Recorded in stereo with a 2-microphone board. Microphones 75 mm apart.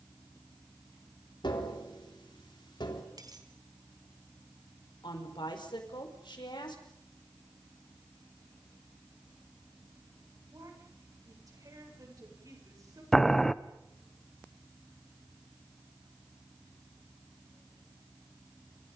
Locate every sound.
1.4 s tapping: 85° left, 3.5 m
3.2 s a dropped coin: 60° right (ahead or behind), 3 m
5.0 s a woman speaking: 85° left, 5 m
10.5 s a woman speaking: 50° right (ahead or behind), 7.5 m
13.1 s boiling: 5° left (ahead or behind), 0.6 m